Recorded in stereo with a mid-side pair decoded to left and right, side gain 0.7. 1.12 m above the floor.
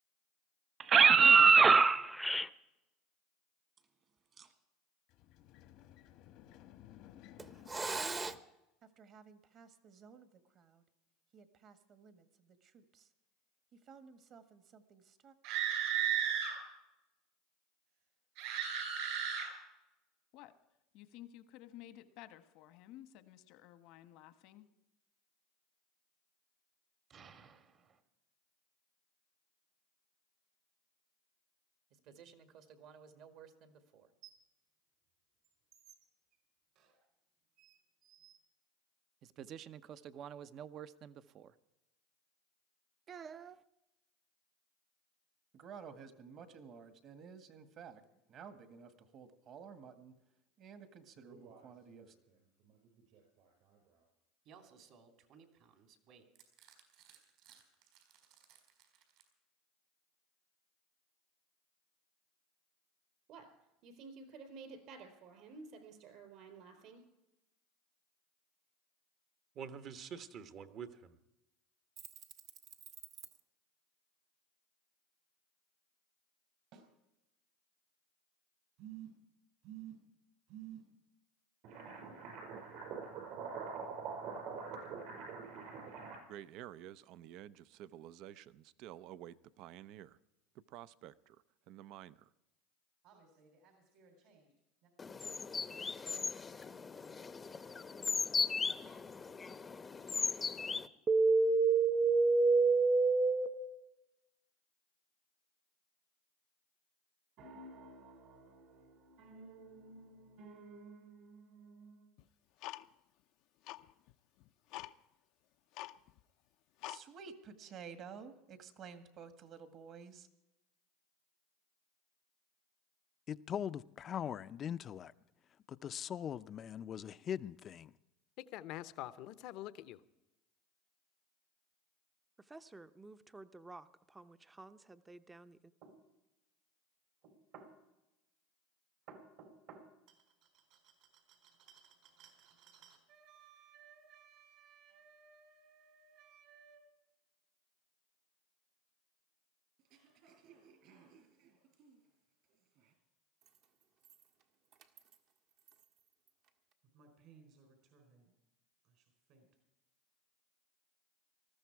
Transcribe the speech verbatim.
After having passed the zone of the crowd, he had passed the limits of the troops. He found himself in something stark. What? You think you could have made it better for him? Said Mister Irwine, laughing. His position in Costaguana was no worse than before. His position in Costaguana was no worse than before. The grotto has been much enlarged and is, in fact, now big enough to hold all our mutton and a considerable quantity of... He also sold twenty pounds weight. What? You think you could have made it better for him? Said Mister Irwine, laughing. One of his sisters went with him. Great areas on the edge of civilization still await the pioneer, the prospector, and the miner. Obviously, the atmosphere had changed. Sweet potato, exclaimed both the little boys. It told of power and intellect, but the soul of the man was a hidden thing. Take that mask off and let's have a look at you. Professor moved toward the rock upon which Hans had laid down the... My pains are returning. I shall faint.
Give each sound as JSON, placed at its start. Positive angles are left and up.
{"t": 0.8, "sound": "a scream", "azimuth_deg": -40, "distance_m": 1.5}
{"t": 3.8, "sound": "chewing", "azimuth_deg": -40, "distance_m": 1.7}
{"t": 5.1, "sound": "a sliding door", "azimuth_deg": 65, "distance_m": 1.1}
{"t": 7.4, "sound": "a hiss", "azimuth_deg": -25, "distance_m": 0.9}
{"t": 8.8, "sound": "a woman speaking", "azimuth_deg": -50, "distance_m": 1.7}
{"t": 15.4, "sound": "a scream", "azimuth_deg": -70, "distance_m": 9.0}
{"t": 20.3, "sound": "a woman speaking", "azimuth_deg": 65, "distance_m": 1.2}
{"t": 27.1, "sound": "an explosion", "azimuth_deg": -45, "distance_m": 1.5}
{"t": 31.9, "sound": "a man speaking", "azimuth_deg": -65, "distance_m": 2.0}
{"t": 34.2, "sound": "a squeak", "azimuth_deg": -60, "distance_m": 3.5}
{"t": 39.2, "sound": "a man speaking", "azimuth_deg": -50, "distance_m": 0.8}
{"t": 43.1, "sound": "a child speaking", "azimuth_deg": -35, "distance_m": 0.6}
{"t": 45.5, "sound": "a man speaking", "azimuth_deg": -50, "distance_m": 1.9}
{"t": 51.1, "sound": "a man speaking", "azimuth_deg": -65, "distance_m": 5.5}
{"t": 54.5, "sound": "a man speaking", "azimuth_deg": -60, "distance_m": 3.0}
{"t": 56.4, "sound": "crushing", "azimuth_deg": -65, "distance_m": 4.5}
{"t": 63.3, "sound": "a woman speaking", "azimuth_deg": -60, "distance_m": 4.0}
{"t": 69.5, "sound": "a man speaking", "azimuth_deg": -50, "distance_m": 1.2}
{"t": 72.0, "sound": "keys jangling", "azimuth_deg": -60, "distance_m": 1.1}
{"t": 76.7, "sound": "a snare drum", "azimuth_deg": -65, "distance_m": 3.5}
{"t": 78.8, "sound": "a phone buzzing", "azimuth_deg": -70, "distance_m": 6.5}
{"t": 81.6, "sound": "boiling", "azimuth_deg": -65, "distance_m": 5.5}
{"t": 86.3, "sound": "a man speaking", "azimuth_deg": -60, "distance_m": 0.6}
{"t": 93.0, "sound": "a man speaking", "azimuth_deg": -65, "distance_m": 3.5}
{"t": 95.0, "sound": "a bird", "azimuth_deg": 20, "distance_m": 0.7}
{"t": 101.1, "sound": "an alarm", "azimuth_deg": -30, "distance_m": 1.3}
{"t": 107.4, "sound": "a piano", "azimuth_deg": -60, "distance_m": 3.0}
{"t": 112.2, "sound": "ticking", "azimuth_deg": 65, "distance_m": 0.6}
{"t": 116.9, "sound": "a woman speaking", "azimuth_deg": -50, "distance_m": 1.9}
{"t": 123.3, "sound": "a man speaking", "azimuth_deg": 35, "distance_m": 0.6}
{"t": 128.4, "sound": "a man speaking", "azimuth_deg": 60, "distance_m": 0.8}
{"t": 132.4, "sound": "a woman speaking", "azimuth_deg": -15, "distance_m": 0.7}
{"t": 135.8, "sound": "knocking", "azimuth_deg": -70, "distance_m": 3.5}
{"t": 140.1, "sound": "a rattle", "azimuth_deg": -65, "distance_m": 4.0}
{"t": 143.1, "sound": "a flute", "azimuth_deg": -65, "distance_m": 4.0}
{"t": 149.8, "sound": "throat clearing", "azimuth_deg": -65, "distance_m": 5.0}
{"t": 153.4, "sound": "keys jangling", "azimuth_deg": -65, "distance_m": 1.6}
{"t": 156.8, "sound": "a woman speaking", "azimuth_deg": -65, "distance_m": 4.0}